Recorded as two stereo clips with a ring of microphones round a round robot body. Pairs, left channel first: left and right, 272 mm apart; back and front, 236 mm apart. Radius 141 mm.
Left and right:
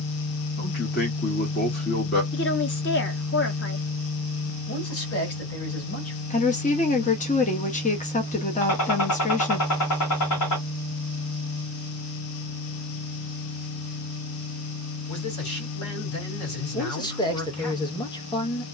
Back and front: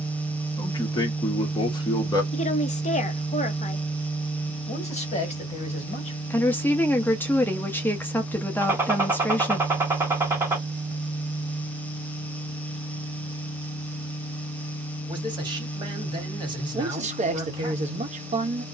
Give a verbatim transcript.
Don't you think we would both feel better? He could only stare, horrified. One suspects that there is as much... And receiving a gratuity which he accepted without demonstration. Was this a sheepland then as it is now? One suspects that there is as much fun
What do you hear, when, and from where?
0.6 s a man speaking: 120° left, 1.2 m
2.3 s a woman speaking: 125° left, 0.9 m
4.7 s a man speaking: 120° left, 1.7 m
6.3 s a woman speaking: 110° left, 0.7 m
8.6 s a gunshot: 80° left, 1.8 m
15.1 s a man speaking: 70° left, 1.8 m
16.7 s a man speaking: 25° left, 0.9 m